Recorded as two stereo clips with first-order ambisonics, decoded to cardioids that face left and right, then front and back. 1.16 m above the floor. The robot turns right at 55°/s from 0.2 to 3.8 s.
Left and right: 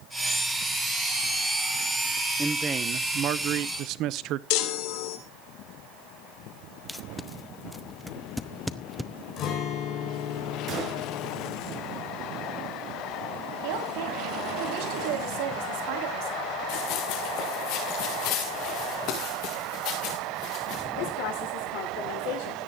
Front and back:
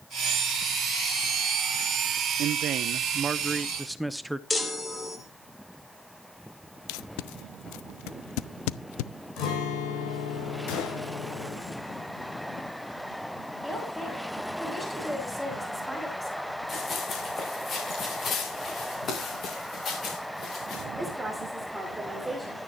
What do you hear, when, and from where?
2.4 s a man speaking: 170° right, 0.8 m; by 4.4 s 95° right, 0.8 m
4.5 s a chime: 80° left, 2.5 m
6.9 s tape being pulled: 5° left, 0.8 m
9.4 s a guitar: 40° left, 6 m
10.7 s a gunshot: 30° right, 7.5 m
13.6 s a man speaking: 85° right, 7 m
16.7 s running footsteps: 65° left, 5 m; by 20.9 s 55° left, 7.5 m
21.0 s a woman speaking: 90° left, 3 m